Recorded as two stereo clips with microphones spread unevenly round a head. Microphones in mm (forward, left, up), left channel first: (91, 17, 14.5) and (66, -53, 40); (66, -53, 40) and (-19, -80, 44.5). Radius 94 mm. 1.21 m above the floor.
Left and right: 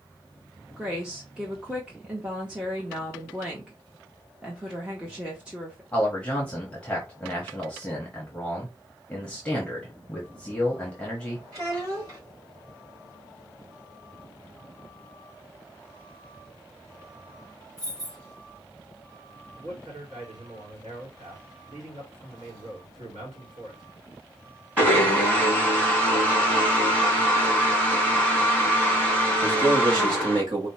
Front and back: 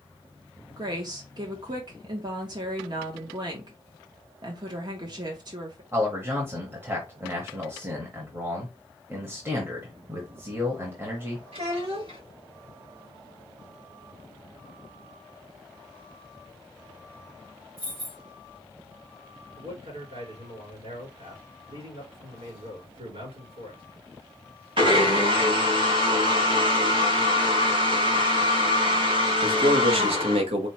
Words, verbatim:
Grace gave a quick, involuntary nod and blink, and put her handkerchief to her face. Oliver Johnson attacked the national sin and wrong in the Standard with zeal and energy. The woodcutter guided him along a narrow path leading up from the main road through a mountain forest. The four wishes to make a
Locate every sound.
0.8 s a woman speaking: 160° left, 0.9 m
5.9 s a man speaking: 130° left, 1.0 m
11.5 s a child speaking: straight behind, 2.5 m
17.8 s keys jangling: straight behind, 3.5 m
19.6 s a man speaking: 170° right, 3.5 m
24.8 s a blender: 165° left, 2.5 m
29.4 s a man speaking: 175° right, 0.9 m